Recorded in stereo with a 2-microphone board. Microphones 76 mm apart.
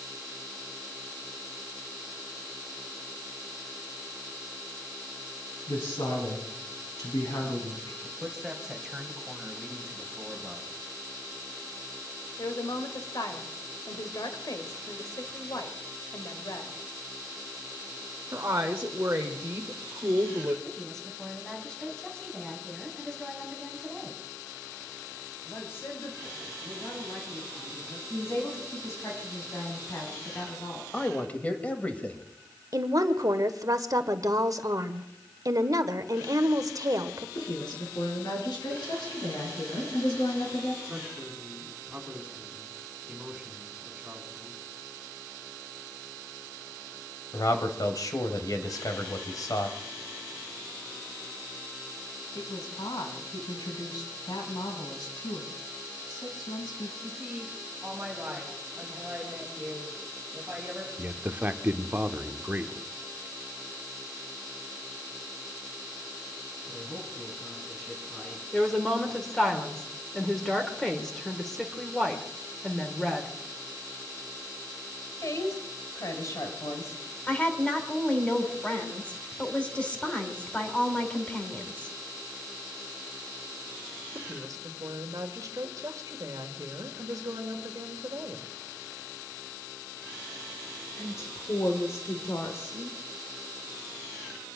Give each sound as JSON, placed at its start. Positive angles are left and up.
{"t": 5.7, "sound": "a woman speaking", "side_deg": 75, "distance_m": 4.5}
{"t": 8.0, "sound": "a man speaking", "side_deg": -5, "distance_m": 2.5}
{"t": 12.4, "sound": "a woman speaking", "side_deg": 55, "distance_m": 2.0}
{"t": 18.3, "sound": "a woman speaking", "side_deg": -35, "distance_m": 1.3}
{"t": 20.6, "sound": "a woman speaking", "side_deg": 15, "distance_m": 4.0}
{"t": 25.4, "sound": "a man speaking", "side_deg": 35, "distance_m": 3.0}
{"t": 28.1, "sound": "a woman speaking", "side_deg": 40, "distance_m": 3.5}
{"t": 30.9, "sound": "a man speaking", "side_deg": 20, "distance_m": 1.8}
{"t": 32.7, "sound": "a woman speaking", "side_deg": -50, "distance_m": 1.2}
{"t": 37.4, "sound": "a woman speaking", "side_deg": 75, "distance_m": 5.0}
{"t": 40.8, "sound": "a man speaking", "side_deg": -15, "distance_m": 4.0}
{"t": 47.3, "sound": "a man speaking", "side_deg": 55, "distance_m": 2.0}
{"t": 52.4, "sound": "a woman speaking", "side_deg": 65, "distance_m": 3.5}
{"t": 57.0, "sound": "a woman speaking", "side_deg": -5, "distance_m": 3.5}
{"t": 61.0, "sound": "a man speaking", "side_deg": -20, "distance_m": 0.9}
{"t": 66.7, "sound": "a man speaking", "side_deg": 20, "distance_m": 5.5}
{"t": 68.5, "sound": "a woman speaking", "side_deg": 5, "distance_m": 1.7}
{"t": 75.2, "sound": "a woman speaking", "side_deg": 45, "distance_m": 3.5}
{"t": 77.3, "sound": "a woman speaking", "side_deg": 15, "distance_m": 2.0}
{"t": 84.2, "sound": "a woman speaking", "side_deg": -50, "distance_m": 1.8}
{"t": 91.0, "sound": "a woman speaking", "side_deg": 40, "distance_m": 1.7}